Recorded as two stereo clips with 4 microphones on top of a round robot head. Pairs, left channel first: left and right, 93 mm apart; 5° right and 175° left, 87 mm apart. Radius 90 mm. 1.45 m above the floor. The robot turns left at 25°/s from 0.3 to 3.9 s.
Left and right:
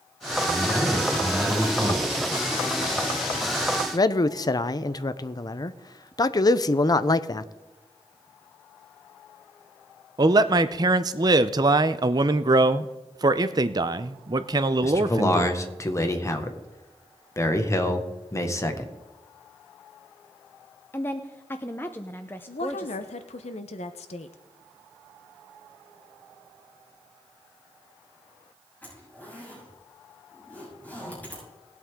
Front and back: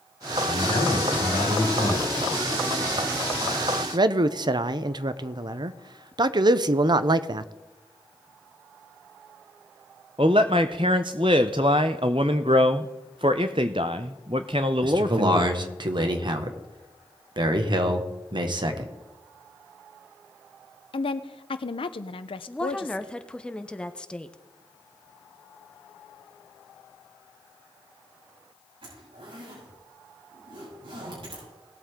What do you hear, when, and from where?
0.4 s a man speaking: 5° left, 3.5 m; by 2.2 s 40° right, 3.5 m
3.9 s a man speaking: 140° left, 0.7 m
10.2 s a man speaking: 130° right, 0.6 m
14.8 s a man speaking: 145° left, 1.7 m
20.9 s a woman speaking: 15° left, 0.8 m
22.5 s a woman speaking: 75° left, 0.8 m
28.8 s a zipper: 160° left, 6.5 m